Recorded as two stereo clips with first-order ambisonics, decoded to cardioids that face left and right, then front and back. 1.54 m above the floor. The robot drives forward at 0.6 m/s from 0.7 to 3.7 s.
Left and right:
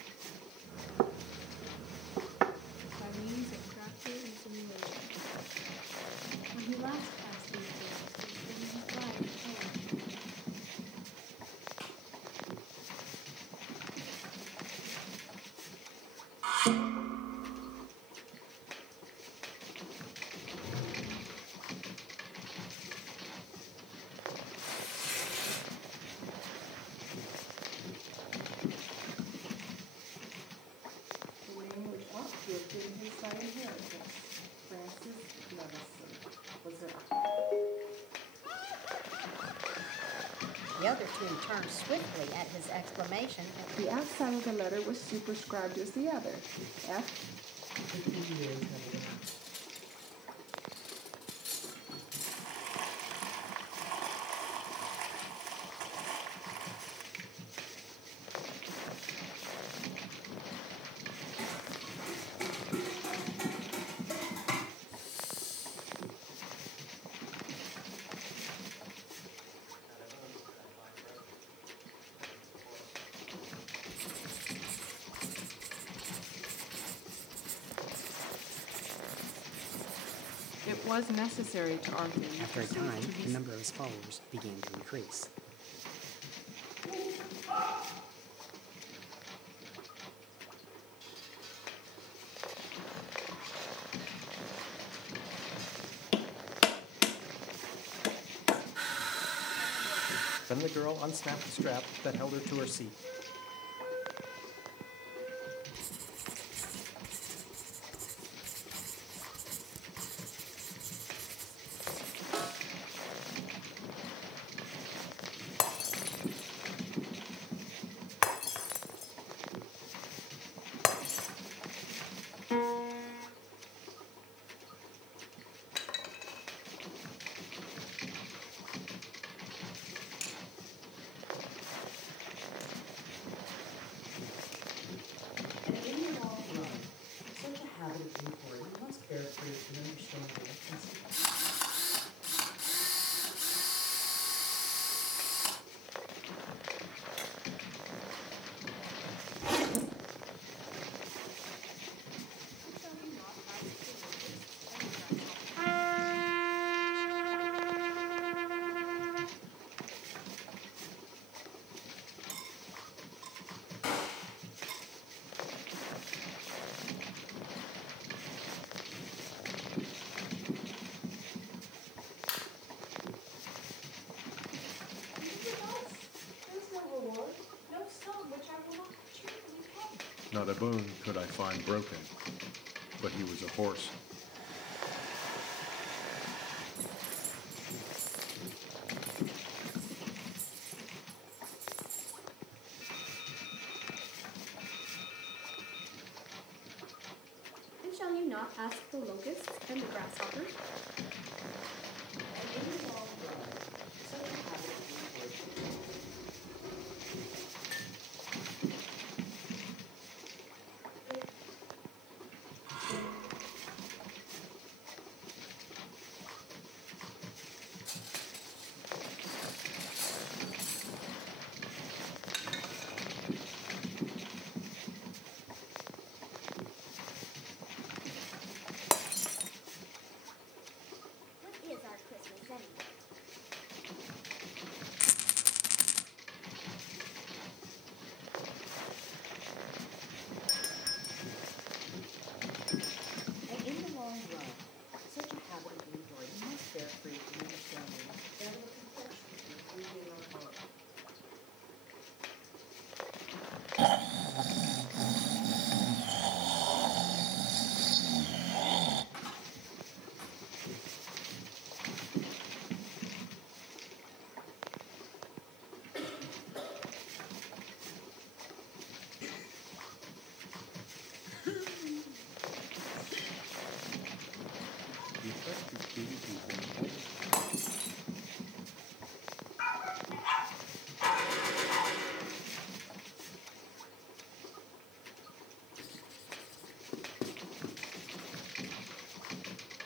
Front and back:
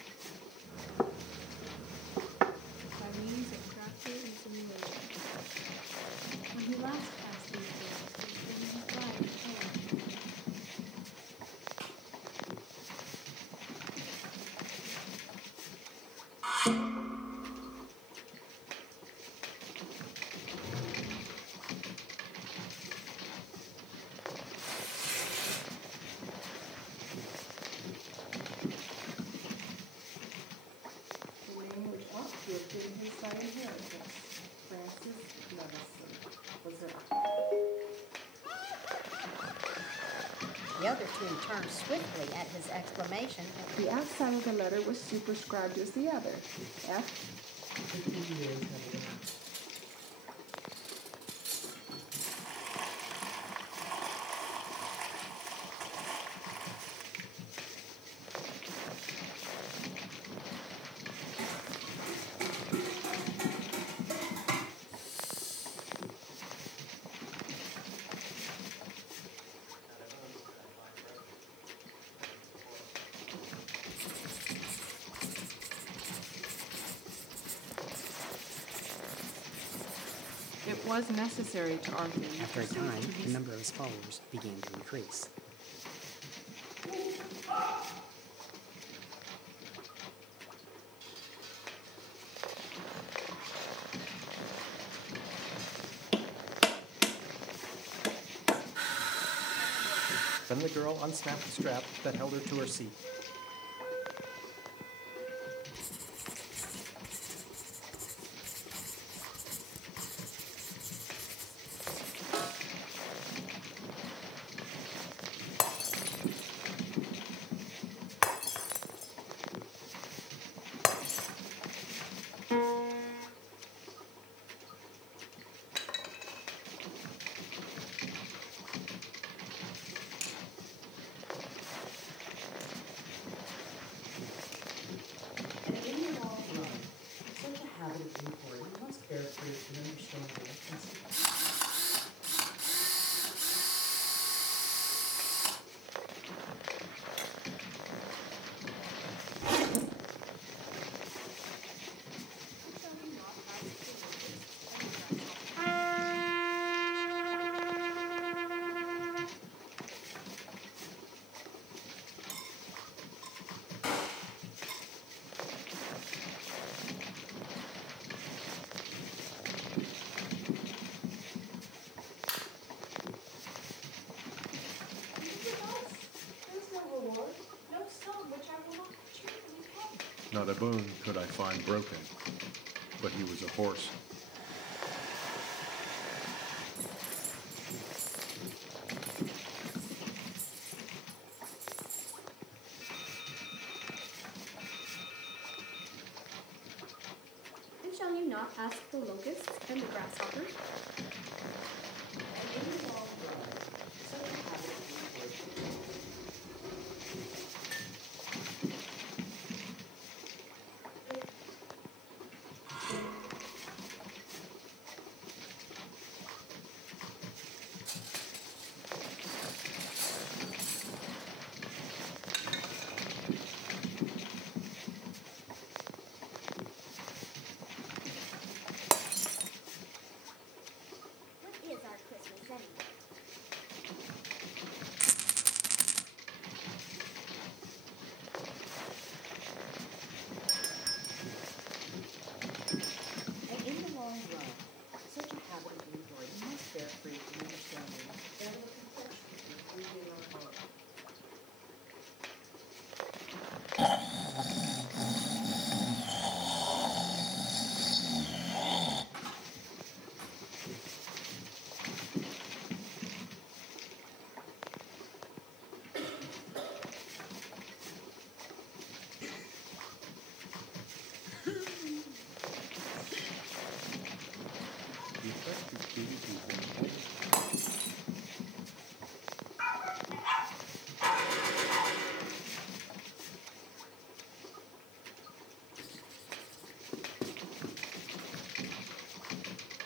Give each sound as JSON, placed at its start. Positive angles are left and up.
{"t": 1.0, "sound": "knocking", "azimuth_deg": -80, "distance_m": 0.7}
{"t": 3.0, "sound": "a woman speaking", "azimuth_deg": 145, "distance_m": 2.0}
{"t": 6.5, "sound": "a woman speaking", "azimuth_deg": -140, "distance_m": 1.3}
{"t": 11.8, "sound": "a snare drum", "azimuth_deg": 160, "distance_m": 7.0}
{"t": 16.4, "sound": "dishes clattering", "azimuth_deg": -105, "distance_m": 1.2}
{"t": 20.4, "sound": "a whoosh", "azimuth_deg": 70, "distance_m": 1.1}
{"t": 24.6, "sound": "tearing paper", "azimuth_deg": 135, "distance_m": 6.5}
{"t": 31.5, "sound": "a woman speaking", "azimuth_deg": -160, "distance_m": 2.0}
{"t": 37.1, "sound": "a ringtone", "azimuth_deg": 100, "distance_m": 0.9}
{"t": 38.4, "sound": "laughter", "azimuth_deg": 70, "distance_m": 3.5}
{"t": 40.8, "sound": "a woman speaking", "azimuth_deg": -110, "distance_m": 1.0}
{"t": 43.8, "sound": "a woman speaking", "azimuth_deg": -155, "distance_m": 0.7}
{"t": 47.9, "sound": "a man speaking", "azimuth_deg": -140, "distance_m": 6.5}
{"t": 49.2, "sound": "cutlery clinking", "azimuth_deg": 145, "distance_m": 4.0}
{"t": 52.2, "sound": "crumpling", "azimuth_deg": -120, "distance_m": 7.5}
{"t": 57.1, "sound": "a finger snap", "azimuth_deg": -165, "distance_m": 2.0}
{"t": 61.4, "sound": "footsteps", "azimuth_deg": 170, "distance_m": 4.5}
{"t": 64.9, "sound": "a hiss", "azimuth_deg": 90, "distance_m": 4.0}
{"t": 69.8, "sound": "a man speaking", "azimuth_deg": -160, "distance_m": 8.5}
{"t": 73.9, "sound": "writing", "azimuth_deg": -125, "distance_m": 1.6}
{"t": 80.7, "sound": "a woman speaking", "azimuth_deg": 115, "distance_m": 0.8}
{"t": 82.4, "sound": "a man speaking", "azimuth_deg": -135, "distance_m": 0.7}
{"t": 86.8, "sound": "a shout", "azimuth_deg": 145, "distance_m": 9.5}
{"t": 91.0, "sound": "dripping", "azimuth_deg": 165, "distance_m": 8.0}
{"t": 96.1, "sound": "hammering", "azimuth_deg": 95, "distance_m": 1.0}
{"t": 98.8, "sound": "crushing", "azimuth_deg": -165, "distance_m": 1.0}
{"t": 100.5, "sound": "a man speaking", "azimuth_deg": 130, "distance_m": 0.9}
{"t": 103.0, "sound": "a flute", "azimuth_deg": 130, "distance_m": 9.0}
{"t": 105.7, "sound": "writing", "azimuth_deg": -95, "distance_m": 1.3}
{"t": 112.3, "sound": "a snare drum", "azimuth_deg": -165, "distance_m": 1.3}
{"t": 115.6, "sound": "breaking glass", "azimuth_deg": 70, "distance_m": 1.8}
{"t": 122.5, "sound": "a piano", "azimuth_deg": 130, "distance_m": 4.5}
{"t": 125.8, "sound": "dishes clattering", "azimuth_deg": 70, "distance_m": 1.6}
{"t": 130.2, "sound": "a finger snap", "azimuth_deg": 135, "distance_m": 6.0}
{"t": 135.7, "sound": "a woman speaking", "azimuth_deg": 75, "distance_m": 6.5}
{"t": 141.1, "sound": "a drill", "azimuth_deg": 135, "distance_m": 5.5}
{"t": 147.2, "sound": "breaking glass", "azimuth_deg": 160, "distance_m": 6.5}
{"t": 149.4, "sound": "a zipper", "azimuth_deg": 175, "distance_m": 2.0}
{"t": 152.6, "sound": "a woman speaking", "azimuth_deg": 175, "distance_m": 3.5}
{"t": 155.6, "sound": "a trumpet", "azimuth_deg": -125, "distance_m": 0.5}
{"t": 162.3, "sound": "cutlery clinking", "azimuth_deg": -135, "distance_m": 2.0}
{"t": 163.8, "sound": "a gunshot", "azimuth_deg": 65, "distance_m": 5.0}
{"t": 172.3, "sound": "a clap", "azimuth_deg": 105, "distance_m": 3.5}
{"t": 175.2, "sound": "a woman speaking", "azimuth_deg": 155, "distance_m": 9.0}
{"t": 180.3, "sound": "a man speaking", "azimuth_deg": 140, "distance_m": 0.6}
{"t": 184.2, "sound": "a hair dryer", "azimuth_deg": -170, "distance_m": 8.5}
{"t": 186.8, "sound": "keys jangling", "azimuth_deg": -150, "distance_m": 6.5}
{"t": 192.8, "sound": "dripping", "azimuth_deg": 80, "distance_m": 7.0}
{"t": 197.8, "sound": "a woman speaking", "azimuth_deg": -175, "distance_m": 3.5}
{"t": 202.3, "sound": "a woman speaking", "azimuth_deg": 165, "distance_m": 6.0}
{"t": 205.4, "sound": "a sliding door", "azimuth_deg": 110, "distance_m": 5.0}
{"t": 207.7, "sound": "cutlery clinking", "azimuth_deg": 90, "distance_m": 2.5}
{"t": 211.1, "sound": "a violin", "azimuth_deg": 120, "distance_m": 8.5}
{"t": 212.7, "sound": "dishes clattering", "azimuth_deg": -130, "distance_m": 4.5}
{"t": 217.8, "sound": "cutlery clinking", "azimuth_deg": 140, "distance_m": 8.5}
{"t": 222.3, "sound": "dishes clattering", "azimuth_deg": -175, "distance_m": 1.6}
{"t": 228.9, "sound": "breaking glass", "azimuth_deg": 160, "distance_m": 0.7}
{"t": 231.4, "sound": "a woman speaking", "azimuth_deg": 160, "distance_m": 3.0}
{"t": 235.0, "sound": "a rattle", "azimuth_deg": 115, "distance_m": 0.5}
{"t": 240.5, "sound": "a doorbell", "azimuth_deg": 140, "distance_m": 0.8}
{"t": 243.5, "sound": "a woman speaking", "azimuth_deg": 140, "distance_m": 2.5}
{"t": 248.4, "sound": "a woman speaking", "azimuth_deg": 165, "distance_m": 7.5}
{"t": 253.8, "sound": "snoring", "azimuth_deg": -90, "distance_m": 0.7}
{"t": 259.1, "sound": "a cupboard door", "azimuth_deg": 140, "distance_m": 8.0}
{"t": 265.9, "sound": "a cough", "azimuth_deg": 165, "distance_m": 2.0}
{"t": 269.2, "sound": "a gasp", "azimuth_deg": 90, "distance_m": 1.0}
{"t": 275.2, "sound": "a man speaking", "azimuth_deg": -175, "distance_m": 0.8}
{"t": 277.3, "sound": "breaking glass", "azimuth_deg": 165, "distance_m": 4.0}
{"t": 279.6, "sound": "a dog barking", "azimuth_deg": 95, "distance_m": 5.5}
{"t": 281.0, "sound": "a gunshot", "azimuth_deg": 145, "distance_m": 6.5}
{"t": 285.8, "sound": "writing", "azimuth_deg": 80, "distance_m": 1.2}